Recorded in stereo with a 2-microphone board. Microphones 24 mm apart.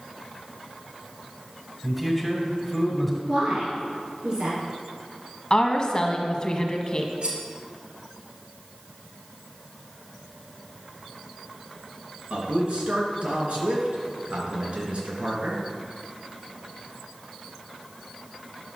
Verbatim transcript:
In future, food must... Why? Who's that? Are selling for three hundred K. A good start, Tom Swift, complimented Mister Parker.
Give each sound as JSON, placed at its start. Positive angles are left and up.
{"t": 1.8, "sound": "a man speaking", "side_deg": 0, "distance_m": 1.6}
{"t": 3.3, "sound": "a woman speaking", "side_deg": -50, "distance_m": 4.5}
{"t": 5.5, "sound": "a woman speaking", "side_deg": 30, "distance_m": 1.2}
{"t": 7.2, "sound": "cutlery clinking", "side_deg": -55, "distance_m": 2.5}
{"t": 12.3, "sound": "a man speaking", "side_deg": -65, "distance_m": 3.0}